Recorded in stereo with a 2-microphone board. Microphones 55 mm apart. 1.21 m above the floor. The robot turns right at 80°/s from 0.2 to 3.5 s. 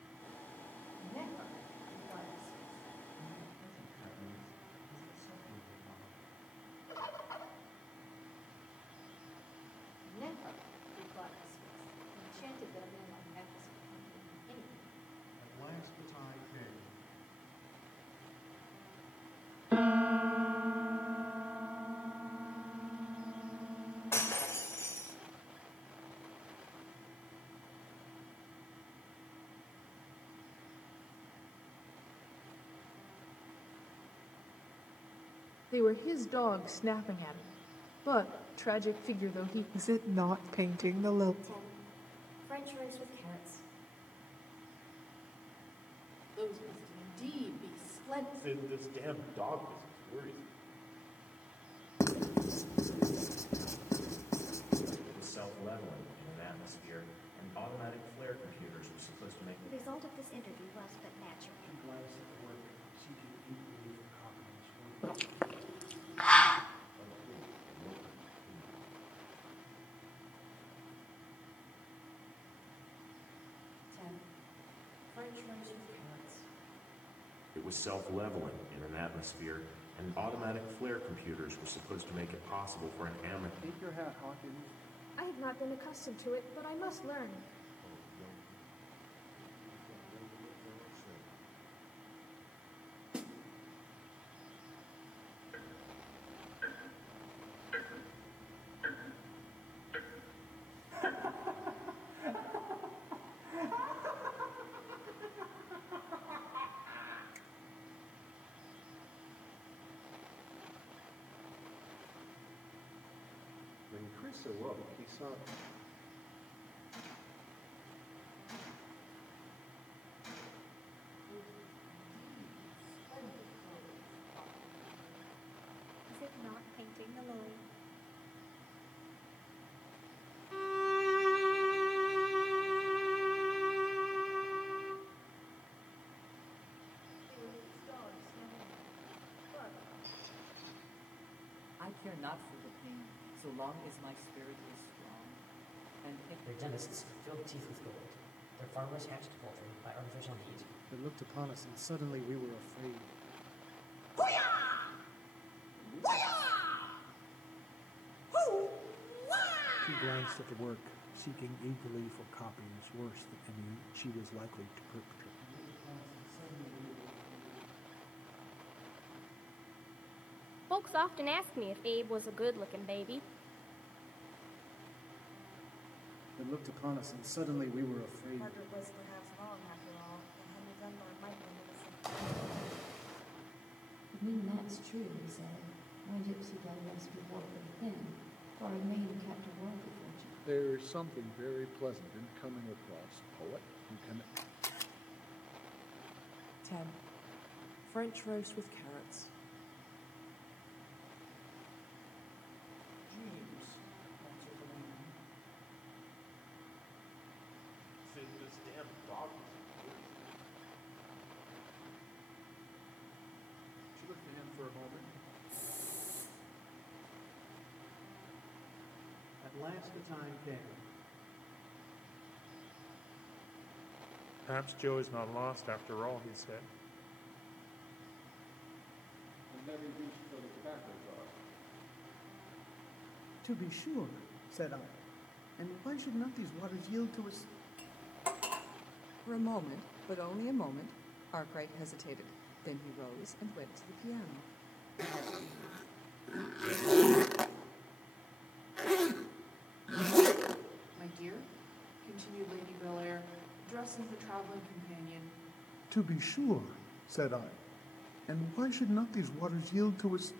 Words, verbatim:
Never regardless. Never regardless. Enchanted that a man like that was anything. At last the time came. They were his dogs snapping at him. But, tragic figure though he... Is it not painting the lily? French rice with carrots. Those must indeed be splendid. And this damn dog business worries. It was self-leveling in an atmosphere, and automatic flare computers were supposed to make... The result of this interview was but natural. Two lives at work, seeking equally for confidence. It was self-leveling in an atmosphere, and automatic flare computers were supposed to make it possible for an amateur... Take your hat, Hawkins. I have not been accustomed to it, but I must learn. When Chris awoke, he saw... Is it not painting the lily? I care not for the pain, so long as my spirit is strong. And if their dentists filled teeth with gold, their farmers hatched poultry by artificial heat. They looked upon us, and suddenly we were afraid. Hoo-yah! Hoo-yah! Hoo-wah! She glanced at the work, seeking eagerly for copies worse than any she was likely to perpetrate. Folks often ask me if Abe was a good-looking baby. They looked upon us, and suddenly we were afraid. Margaret was perhaps wrong after all, and Henry Dunbar might be innocent. I mean, that's true, he said. My gypsy blood must be warped thin, for I may have kept a worldly fortune. There's something very pleasant in coming across a poet who can... Ten. French roast with carrots. Dreams, answered the man. Said this damn dog was important. She looked at him for a moment. At last the time came. Perhaps Joe is not lost after all, he said. And then he reached for the tobacco jar. To be sure, said I. And why should not these waters yield to us? For a moment, but only a moment, Arkwright hesitated. Then he rose and went to the piano. My dear, continued Lady Belair, dressing the traveling companion. To be sure, said I. And why should not these waters yield to us?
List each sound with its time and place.
1.0 s a woman speaking: 50° left (ahead or behind), 8 m; by 2.8 s 80° right, 8 m
3.2 s a man speaking: 35° left (ahead or behind), 8.5 m; by 6.1 s 60° left (ahead or behind), 8.5 m
6.9 s a bird: 80° left, 2.5 m
10.0 s a woman speaking: 15° left (ahead or behind), 4 m
15.4 s a man speaking: 70° left (ahead or behind), 5.5 m
19.7 s a piano: 25° right (ahead or behind), 0.8 m
24.1 s breaking glass: 50° left (ahead or behind), 3.5 m
35.7 s a woman speaking: 75° left (ahead or behind), 1.0 m
39.7 s a woman speaking: 80° right, 0.8 m
41.4 s a woman speaking: 40° right (ahead or behind), 5.5 m
46.4 s a woman speaking: 10° right (ahead or behind), 3 m
48.3 s a man speaking: 35° right (ahead or behind), 4 m
52.0 s writing: 65° left (ahead or behind), 2 m
55.1 s a man speaking: 45° left (ahead or behind), 6.5 m
59.6 s a woman speaking: 20° left (ahead or behind), 3 m
61.6 s a man speaking: 25° right (ahead or behind), 7 m
65.0 s a pop: 20° left (ahead or behind), 1.2 m
67.0 s a man speaking: 30° right (ahead or behind), 5.5 m
73.9 s a woman speaking: 40° right (ahead or behind), 8 m
77.5 s a man speaking: 50° right (ahead or behind), 2.5 m
83.6 s a man speaking: 35° right (ahead or behind), 1.7 m
85.2 s a woman speaking: 70° left (ahead or behind), 1.9 m
87.8 s a man speaking: 65° right (ahead or behind), 4 m
93.1 s a snare drum: 20° right (ahead or behind), 2 m
95.5 s ticking: 15° left (ahead or behind), 4.5 m
100.9 s laughter: 60° right (ahead or behind), 2.5 m
107.3 s a finger snap: 60° right (ahead or behind), 5 m
113.9 s a man speaking: 45° right (ahead or behind), 3.5 m
115.5 s a gunshot: 5° left (ahead or behind), 7 m
121.3 s a woman speaking: 35° left (ahead or behind), 8.5 m
126.1 s a woman speaking: 60° right (ahead or behind), 3 m
130.5 s a violin: centre (ahead or behind), 1.9 m
137.3 s a woman speaking: 45° left (ahead or behind), 5.5 m
140.0 s a squeak: 45° right (ahead or behind), 5 m
141.8 s a man speaking: 50° right (ahead or behind), 2 m
146.4 s a man speaking: 75° right (ahead or behind), 6 m
150.9 s a man speaking: 80° right, 0.8 m
154.2 s a shout: 70° left (ahead or behind), 1.7 m
159.8 s a man speaking: 55° left (ahead or behind), 0.7 m
165.4 s a man speaking: 65° right (ahead or behind), 7.5 m
170.7 s a woman speaking: 25° right (ahead or behind), 0.6 m
176.4 s a man speaking: 75° right (ahead or behind), 2.5 m
178.4 s a woman speaking: 80° left, 3 m
182.0 s a splash: 5° right (ahead or behind), 5.5 m
184.1 s a woman speaking: 85° right, 6 m
190.5 s a man speaking: 20° right (ahead or behind), 1.1 m
194.3 s a camera shutter: 65° left (ahead or behind), 1.3 m
196.6 s a woman speaking: 50° left (ahead or behind), 1.1 m
203.1 s a woman speaking: 35° left (ahead or behind), 7 m
208.1 s a man speaking: 20° left (ahead or behind), 5 m
214.0 s a man speaking: 85° right, 3.5 m
215.5 s a hiss: 35° left (ahead or behind), 9.5 m
219.4 s a man speaking: 60° right (ahead or behind), 3 m
224.5 s a man speaking: 50° left (ahead or behind), 0.8 m
229.5 s a man speaking: 35° right (ahead or behind), 3 m
233.4 s a man speaking: 85° left, 1.4 m
237.8 s cutlery clinking: 30° right (ahead or behind), 1.8 m
239.3 s a woman speaking: 75° left (ahead or behind), 0.8 m
245.0 s a zipper: 5° left (ahead or behind), 1.3 m
251.0 s a woman speaking: 25° right (ahead or behind), 3 m
255.9 s a man speaking: 80° left, 1.0 m